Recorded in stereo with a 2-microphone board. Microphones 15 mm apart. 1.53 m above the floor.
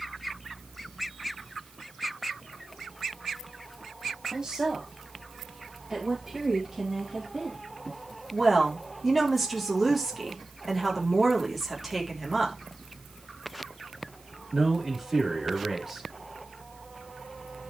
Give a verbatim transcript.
And so, at what period can that have been? Well, you know Mister Zalewski and how the Morleys have taken him up. No inferior race.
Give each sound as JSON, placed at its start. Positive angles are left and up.
{"t": 4.3, "sound": "a woman speaking", "side_deg": -50, "distance_m": 1.8}
{"t": 8.3, "sound": "a woman speaking", "side_deg": 5, "distance_m": 3.0}
{"t": 14.5, "sound": "a man speaking", "side_deg": -20, "distance_m": 4.0}